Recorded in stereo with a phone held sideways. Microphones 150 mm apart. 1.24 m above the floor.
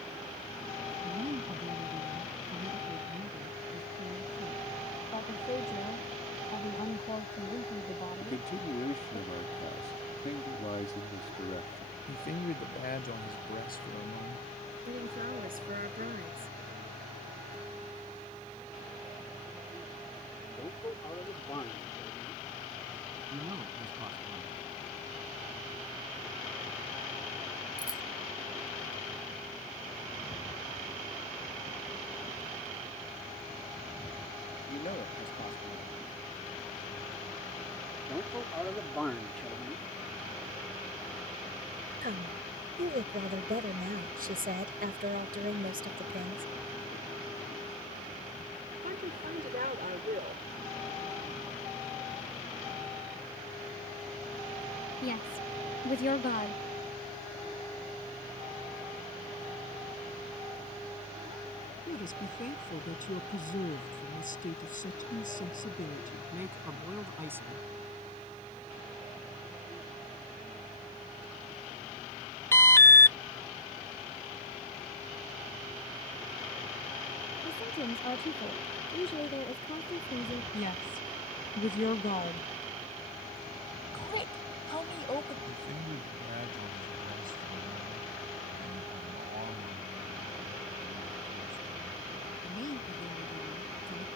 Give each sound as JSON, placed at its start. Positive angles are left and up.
{"t": 1.0, "sound": "a woman speaking", "side_deg": -50}
{"t": 5.1, "sound": "a woman speaking", "side_deg": 50}
{"t": 8.2, "sound": "a man speaking", "side_deg": 50}
{"t": 12.1, "sound": "a man speaking", "side_deg": 80}
{"t": 14.8, "sound": "a woman speaking", "side_deg": -80}
{"t": 20.6, "sound": "a man speaking", "side_deg": 30}
{"t": 23.3, "sound": "a man speaking", "side_deg": -30}
{"t": 27.8, "sound": "a bicycle bell", "side_deg": 30}
{"t": 34.7, "sound": "a man speaking", "side_deg": 65}
{"t": 38.1, "sound": "a man speaking", "side_deg": 5}
{"t": 42.0, "sound": "a woman speaking", "side_deg": -85}
{"t": 48.8, "sound": "a woman speaking", "side_deg": -85}
{"t": 55.0, "sound": "a woman speaking", "side_deg": 85}
{"t": 61.9, "sound": "a woman speaking", "side_deg": 65}
{"t": 66.3, "sound": "a man speaking", "side_deg": -15}
{"t": 72.5, "sound": "an alarm", "side_deg": 15}
{"t": 77.5, "sound": "a woman speaking", "side_deg": 40}
{"t": 80.5, "sound": "a woman speaking", "side_deg": 65}
{"t": 83.9, "sound": "a woman speaking", "side_deg": 35}
{"t": 85.5, "sound": "a man speaking", "side_deg": -75}
{"t": 92.4, "sound": "a woman speaking", "side_deg": 65}